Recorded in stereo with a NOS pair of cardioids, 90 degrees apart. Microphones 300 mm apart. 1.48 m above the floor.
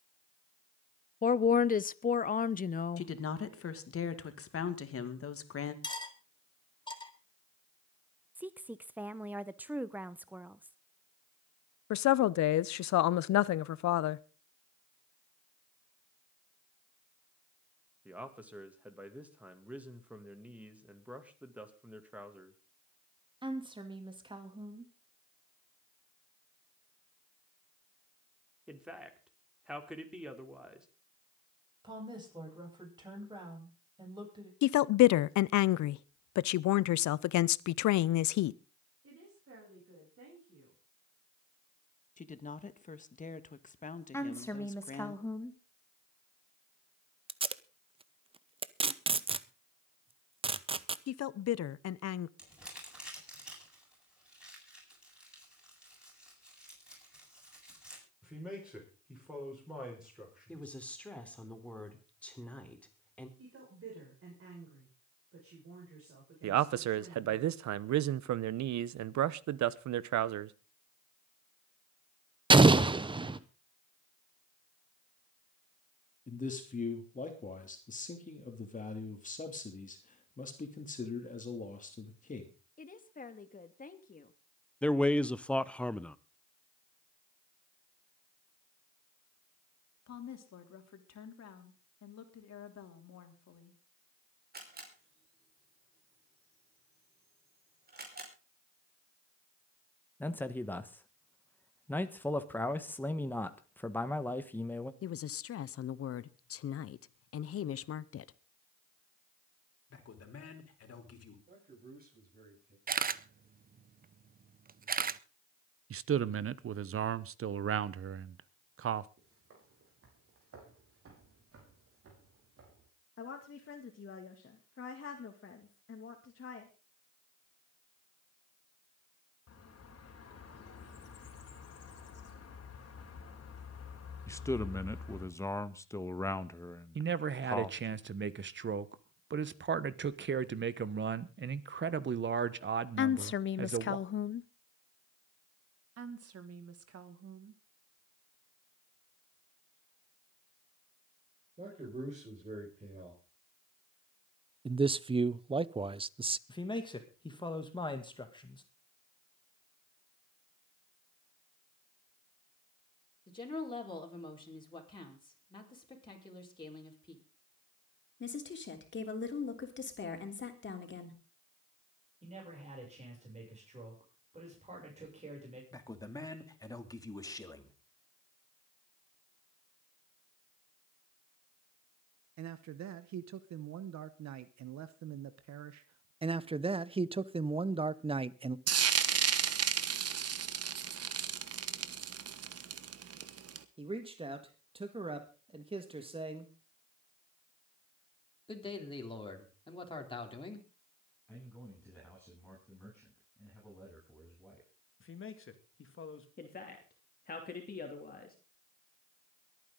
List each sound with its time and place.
1.2 s a woman speaking: 30° left, 0.7 m
3.0 s a woman speaking: 50° left, 2 m
5.8 s cutlery clinking: 15° left, 1.9 m
8.3 s a woman speaking: 5° right, 0.7 m
11.9 s a woman speaking: 65° left, 0.7 m
18.1 s a man speaking: 5° right, 2.5 m
23.4 s a woman speaking: 15° right, 3 m
28.7 s a man speaking: 5° right, 3 m
31.8 s a woman speaking: 15° right, 8.5 m
34.6 s a woman speaking: 70° left, 0.6 m
39.0 s a woman speaking: 45° right, 8.5 m
42.2 s a woman speaking: 25° left, 1.5 m
44.1 s a woman speaking: 10° left, 2 m
47.3 s tape being pulled: 20° right, 0.7 m
51.1 s a woman speaking: 55° left, 0.8 m
52.4 s crumpling: 5° right, 8.5 m
58.2 s a man speaking: 5° right, 5 m
60.5 s a woman speaking: 5° left, 3.5 m
63.4 s a woman speaking: 50° right, 6 m
66.4 s a man speaking: 70° right, 0.9 m
72.5 s an explosion: 15° right, 0.9 m
76.3 s a man speaking: 25° left, 3 m
82.8 s a woman speaking: 25° left, 2 m
84.8 s a man speaking: 5° left, 0.8 m
90.1 s a woman speaking: 60° left, 3 m
94.5 s a camera shutter: 30° right, 5 m
100.2 s a man speaking: 5° left, 1.3 m
105.0 s a woman speaking: 50° left, 0.8 m
109.9 s a man speaking: 55° left, 3.5 m
111.5 s a man speaking: 30° right, 9.5 m
112.9 s a camera shutter: 30° right, 0.7 m
115.9 s a man speaking: 45° right, 0.9 m
119.2 s footsteps: 50° right, 5 m
123.2 s a woman speaking: 45° left, 2.5 m
129.5 s a bird: 55° left, 3.5 m
134.3 s a man speaking: 10° left, 1.3 m
136.9 s a man speaking: 40° right, 1.2 m
143.0 s a woman speaking: 40° left, 0.7 m
146.0 s a woman speaking: 55° right, 2 m
151.6 s a man speaking: 25° right, 6 m
154.7 s a man speaking: 20° right, 0.7 m
156.5 s a man speaking: 15° left, 2.5 m
163.3 s a woman speaking: 15° left, 5 m
168.2 s a woman speaking: 40° left, 3.5 m
172.2 s a man speaking: 20° right, 7 m
175.7 s a man speaking: 10° left, 2.5 m
182.4 s a man speaking: 65° right, 1.0 m
186.2 s a man speaking: 20° right, 0.8 m
188.7 s frying: 55° right, 1.3 m
193.8 s a man speaking: 20° right, 1.8 m
198.5 s a man speaking: 15° left, 3.5 m
201.3 s a man speaking: 5° left, 8 m
205.0 s a man speaking: 45° left, 2.5 m
206.4 s a man speaking: 30° left, 3 m